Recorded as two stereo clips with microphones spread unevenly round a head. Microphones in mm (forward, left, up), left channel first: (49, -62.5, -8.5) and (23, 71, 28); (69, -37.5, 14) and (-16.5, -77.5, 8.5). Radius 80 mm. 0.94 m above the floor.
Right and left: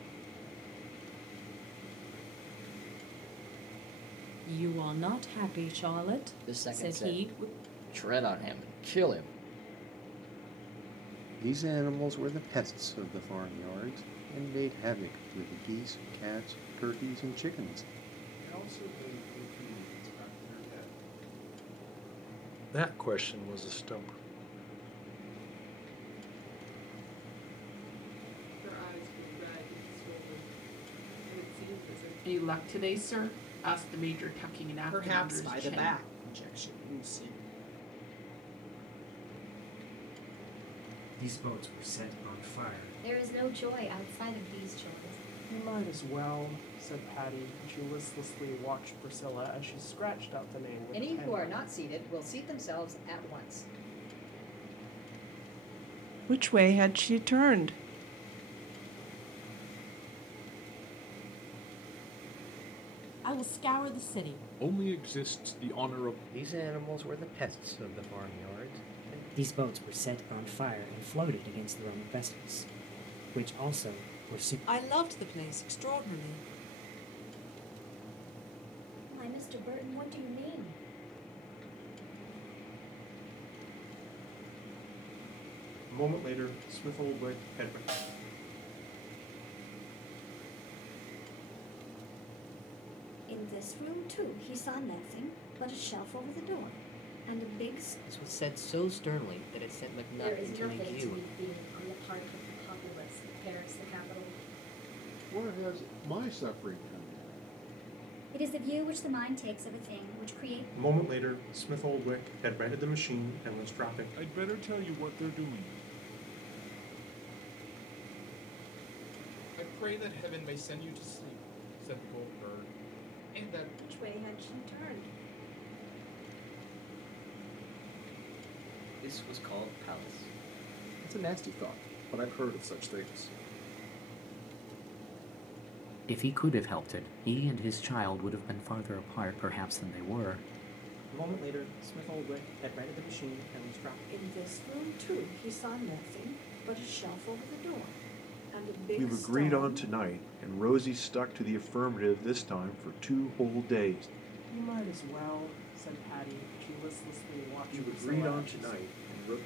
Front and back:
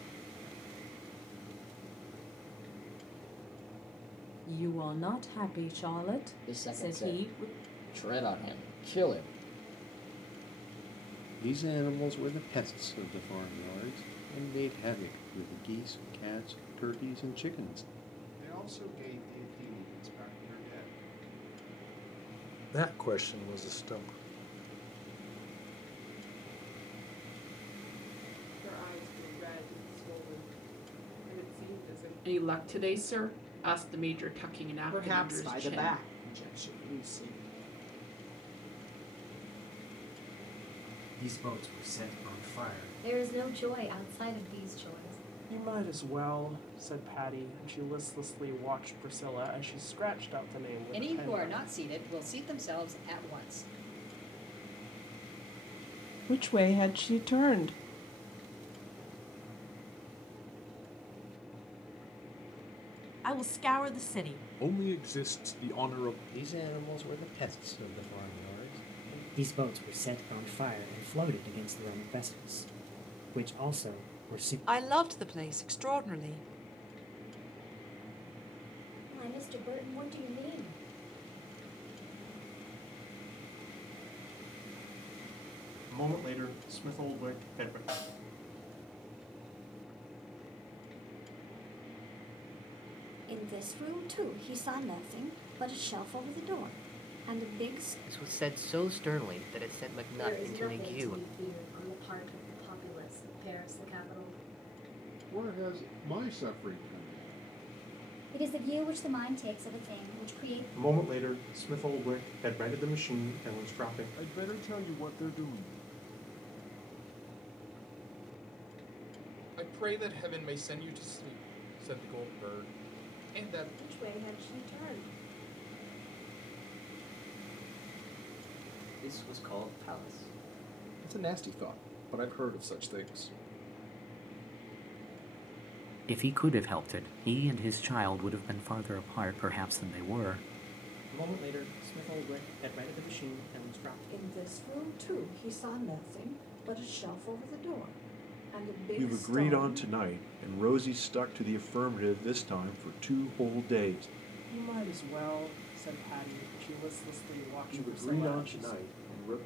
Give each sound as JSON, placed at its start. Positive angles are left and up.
{"t": 4.5, "sound": "a woman speaking", "azimuth_deg": 85, "distance_m": 0.8}
{"t": 6.5, "sound": "a man speaking", "azimuth_deg": 85, "distance_m": 0.7}
{"t": 11.4, "sound": "a man speaking", "azimuth_deg": 30, "distance_m": 0.6}
{"t": 18.4, "sound": "a man speaking", "azimuth_deg": -140, "distance_m": 1.7}
{"t": 22.7, "sound": "a man speaking", "azimuth_deg": -15, "distance_m": 0.7}
{"t": 28.6, "sound": "a woman speaking", "azimuth_deg": 135, "distance_m": 3.5}
{"t": 32.2, "sound": "a woman speaking", "azimuth_deg": -165, "distance_m": 2.5}
{"t": 34.9, "sound": "a woman speaking", "azimuth_deg": 150, "distance_m": 1.3}
{"t": 41.2, "sound": "a man speaking", "azimuth_deg": 135, "distance_m": 3.5}
{"t": 43.0, "sound": "a woman speaking", "azimuth_deg": 165, "distance_m": 3.0}
{"t": 45.5, "sound": "a woman speaking", "azimuth_deg": -130, "distance_m": 1.3}
{"t": 50.9, "sound": "a woman speaking", "azimuth_deg": -145, "distance_m": 1.6}
{"t": 56.3, "sound": "a woman speaking", "azimuth_deg": 70, "distance_m": 0.5}
{"t": 63.2, "sound": "a woman speaking", "azimuth_deg": -60, "distance_m": 1.0}
{"t": 64.6, "sound": "a man speaking", "azimuth_deg": -25, "distance_m": 0.5}
{"t": 66.3, "sound": "a man speaking", "azimuth_deg": 15, "distance_m": 0.9}
{"t": 69.4, "sound": "a man speaking", "azimuth_deg": 165, "distance_m": 0.6}
{"t": 74.7, "sound": "a woman speaking", "azimuth_deg": -75, "distance_m": 0.7}
{"t": 79.1, "sound": "a woman speaking", "azimuth_deg": 150, "distance_m": 3.5}
{"t": 85.9, "sound": "a man speaking", "azimuth_deg": -170, "distance_m": 2.5}
{"t": 87.9, "sound": "a snare drum", "azimuth_deg": 125, "distance_m": 1.1}
{"t": 93.3, "sound": "a woman speaking", "azimuth_deg": -125, "distance_m": 1.3}
{"t": 98.1, "sound": "a man speaking", "azimuth_deg": -85, "distance_m": 0.8}
{"t": 100.2, "sound": "a woman speaking", "azimuth_deg": 140, "distance_m": 4.5}
{"t": 105.3, "sound": "a man speaking", "azimuth_deg": 170, "distance_m": 0.9}
{"t": 108.3, "sound": "a woman speaking", "azimuth_deg": 145, "distance_m": 1.8}
{"t": 110.8, "sound": "a man speaking", "azimuth_deg": 130, "distance_m": 1.3}
{"t": 114.2, "sound": "a man speaking", "azimuth_deg": 75, "distance_m": 0.6}
{"t": 119.6, "sound": "a man speaking", "azimuth_deg": -115, "distance_m": 1.3}
{"t": 123.8, "sound": "a woman speaking", "azimuth_deg": 145, "distance_m": 2.5}
{"t": 129.0, "sound": "a man speaking", "azimuth_deg": 135, "distance_m": 1.8}
{"t": 131.0, "sound": "a man speaking", "azimuth_deg": -175, "distance_m": 0.9}
{"t": 136.1, "sound": "a man speaking", "azimuth_deg": -110, "distance_m": 0.5}
{"t": 141.1, "sound": "a man speaking", "azimuth_deg": 175, "distance_m": 1.3}
{"t": 144.1, "sound": "a woman speaking", "azimuth_deg": 150, "distance_m": 2.0}
{"t": 149.0, "sound": "a man speaking", "azimuth_deg": -165, "distance_m": 0.7}
{"t": 154.5, "sound": "a woman speaking", "azimuth_deg": -145, "distance_m": 1.9}
{"t": 157.7, "sound": "a man speaking", "azimuth_deg": 140, "distance_m": 1.5}